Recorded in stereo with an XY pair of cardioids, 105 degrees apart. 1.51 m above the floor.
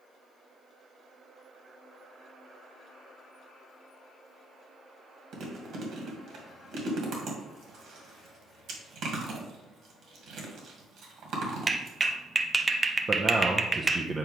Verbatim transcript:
But now, to speak in a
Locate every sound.
5.3 s chewing: 65° right, 2 m
11.7 s a clap: 25° right, 0.6 m
13.1 s a man speaking: 30° right, 0.8 m